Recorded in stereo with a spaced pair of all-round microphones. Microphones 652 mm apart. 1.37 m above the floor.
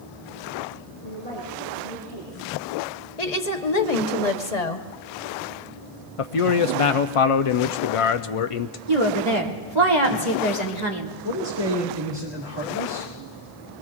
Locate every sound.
1.0 s a woman speaking: 70° right (ahead or behind), 6 m
3.2 s a woman speaking: 75° left (ahead or behind), 1.3 m
6.2 s a man speaking: 55° left (ahead or behind), 0.6 m
8.9 s a woman speaking: 85° right, 2 m
11.2 s a man speaking: 40° right (ahead or behind), 1.8 m